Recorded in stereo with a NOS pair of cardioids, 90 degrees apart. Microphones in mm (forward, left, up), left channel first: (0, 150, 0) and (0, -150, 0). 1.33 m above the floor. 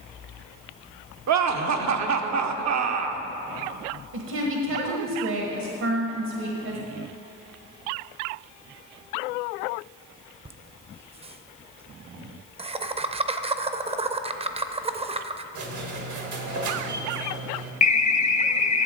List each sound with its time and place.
1.3 s laughter: 60° right, 0.9 m
4.1 s a woman speaking: 65° right, 1.6 m
10.4 s laughter: 20° right, 0.7 m
15.5 s a squeak: 65° right, 1.4 m
17.8 s an alarm: 25° left, 0.5 m